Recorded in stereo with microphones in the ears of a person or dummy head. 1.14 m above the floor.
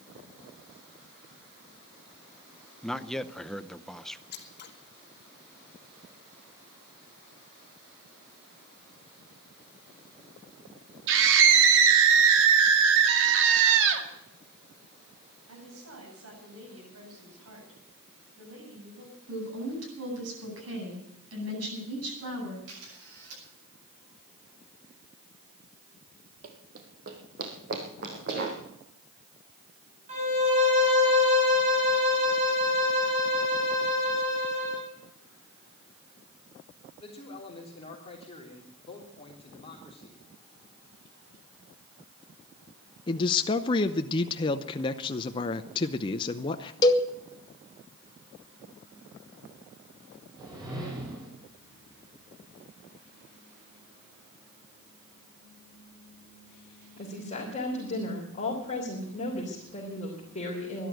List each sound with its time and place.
2.8 s a man speaking: 5° left (ahead or behind), 0.7 m
4.3 s scissors: 50° left (ahead or behind), 1.8 m
11.1 s a scream: 65° right (ahead or behind), 2.5 m
15.5 s a woman speaking: 75° right (ahead or behind), 8.5 m
19.3 s a woman speaking: 80° right, 9.5 m
22.7 s a camera shutter: 70° right (ahead or behind), 9.5 m
26.4 s running footsteps: 50° right (ahead or behind), 2 m; by 28.6 s 55° right (ahead or behind), 4 m
30.1 s a violin: 40° right (ahead or behind), 4.5 m
37.0 s a man speaking: 25° left (ahead or behind), 3.5 m
43.1 s a man speaking: 30° left (ahead or behind), 0.7 m
46.8 s a cowbell: 25° left (ahead or behind), 1.1 m
50.4 s a whoosh: 20° right (ahead or behind), 5.5 m
57.0 s a woman speaking: 35° left (ahead or behind), 3.5 m